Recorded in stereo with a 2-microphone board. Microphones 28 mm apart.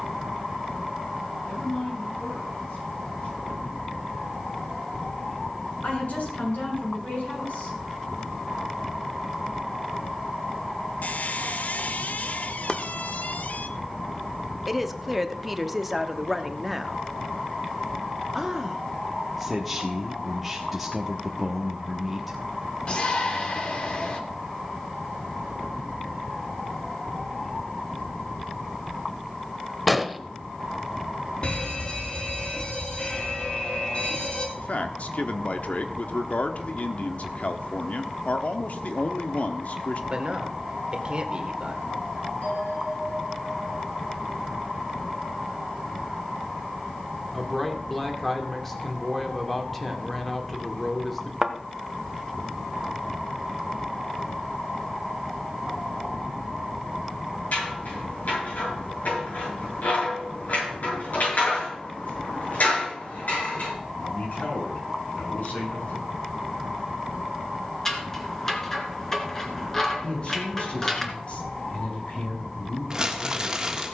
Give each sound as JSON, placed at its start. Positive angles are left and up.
{"t": 1.4, "sound": "a woman speaking", "side_deg": 75, "distance_m": 8.5}
{"t": 5.8, "sound": "a woman speaking", "side_deg": 80, "distance_m": 8.0}
{"t": 11.0, "sound": "a squeak", "side_deg": 80, "distance_m": 0.6}
{"t": 12.7, "sound": "chopping", "side_deg": 35, "distance_m": 1.1}
{"t": 14.7, "sound": "a woman speaking", "side_deg": -5, "distance_m": 1.0}
{"t": 18.3, "sound": "a man speaking", "side_deg": -5, "distance_m": 1.1}
{"t": 22.9, "sound": "a shout", "side_deg": 40, "distance_m": 2.0}
{"t": 29.9, "sound": "an explosion", "side_deg": 0, "distance_m": 0.7}
{"t": 31.4, "sound": "a fire alarm", "side_deg": 40, "distance_m": 2.5}
{"t": 34.6, "sound": "a man speaking", "side_deg": 60, "distance_m": 1.2}
{"t": 40.1, "sound": "a man speaking", "side_deg": -35, "distance_m": 1.8}
{"t": 42.4, "sound": "a bell", "side_deg": 55, "distance_m": 7.0}
{"t": 47.3, "sound": "a man speaking", "side_deg": 5, "distance_m": 1.9}
{"t": 51.4, "sound": "a thud", "side_deg": -20, "distance_m": 0.9}
{"t": 57.5, "sound": "scissors", "side_deg": 80, "distance_m": 7.5}
{"t": 64.0, "sound": "a man speaking", "side_deg": 70, "distance_m": 7.5}
{"t": 67.8, "sound": "scissors", "side_deg": 15, "distance_m": 2.0}
{"t": 70.0, "sound": "a woman speaking", "side_deg": 50, "distance_m": 7.5}
{"t": 72.9, "sound": "crumpling", "side_deg": -25, "distance_m": 1.6}